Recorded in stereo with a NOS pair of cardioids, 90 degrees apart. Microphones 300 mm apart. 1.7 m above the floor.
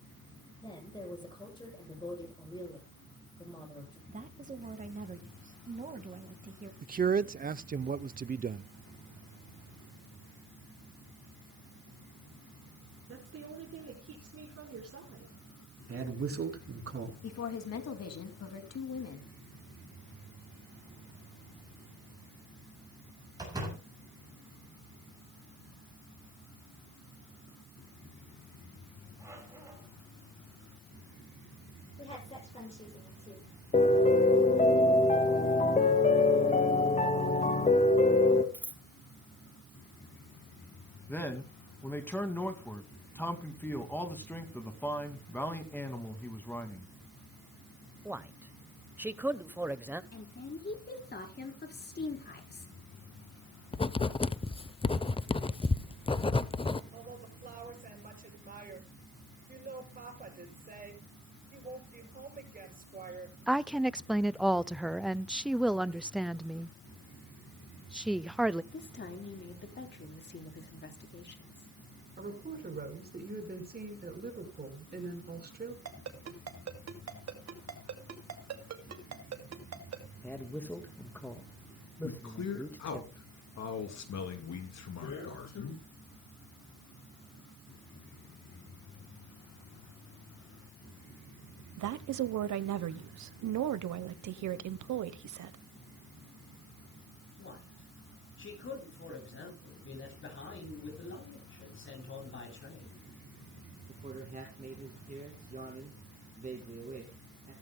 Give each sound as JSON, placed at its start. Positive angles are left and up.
{"t": 0.6, "sound": "a woman speaking", "azimuth_deg": 15, "distance_m": 8.5}
{"t": 4.1, "sound": "a woman speaking", "azimuth_deg": -25, "distance_m": 2.0}
{"t": 6.8, "sound": "a man speaking", "azimuth_deg": -30, "distance_m": 0.7}
{"t": 13.1, "sound": "a woman speaking", "azimuth_deg": -45, "distance_m": 5.5}
{"t": 15.9, "sound": "a man speaking", "azimuth_deg": -45, "distance_m": 3.5}
{"t": 17.2, "sound": "a woman speaking", "azimuth_deg": 50, "distance_m": 3.0}
{"t": 23.4, "sound": "a door slam", "azimuth_deg": -10, "distance_m": 7.0}
{"t": 29.2, "sound": "a squeak", "azimuth_deg": -10, "distance_m": 5.0}
{"t": 32.0, "sound": "a woman speaking", "azimuth_deg": 20, "distance_m": 8.5}
{"t": 33.7, "sound": "a piano", "azimuth_deg": 20, "distance_m": 2.0}
{"t": 38.5, "sound": "scissors", "azimuth_deg": -5, "distance_m": 1.1}
{"t": 41.1, "sound": "a man speaking", "azimuth_deg": 5, "distance_m": 2.5}
{"t": 48.0, "sound": "a man speaking", "azimuth_deg": -5, "distance_m": 1.0}
{"t": 50.1, "sound": "a woman speaking", "azimuth_deg": 30, "distance_m": 5.0}
{"t": 53.7, "sound": "writing", "azimuth_deg": 15, "distance_m": 0.9}
{"t": 56.9, "sound": "a woman speaking", "azimuth_deg": -25, "distance_m": 8.5}
{"t": 63.5, "sound": "a woman speaking", "azimuth_deg": -5, "distance_m": 0.5}
{"t": 68.7, "sound": "a woman speaking", "azimuth_deg": 35, "distance_m": 3.5}
{"t": 72.2, "sound": "a woman speaking", "azimuth_deg": -30, "distance_m": 5.5}
{"t": 75.8, "sound": "a ringtone", "azimuth_deg": -55, "distance_m": 2.5}
{"t": 80.2, "sound": "a man speaking", "azimuth_deg": 5, "distance_m": 1.7}
{"t": 82.0, "sound": "a man speaking", "azimuth_deg": 55, "distance_m": 3.5}
{"t": 85.0, "sound": "a man speaking", "azimuth_deg": 60, "distance_m": 5.5}
{"t": 91.8, "sound": "a woman speaking", "azimuth_deg": -65, "distance_m": 1.2}
{"t": 97.4, "sound": "a man speaking", "azimuth_deg": 35, "distance_m": 9.5}
{"t": 103.9, "sound": "a man speaking", "azimuth_deg": -25, "distance_m": 2.5}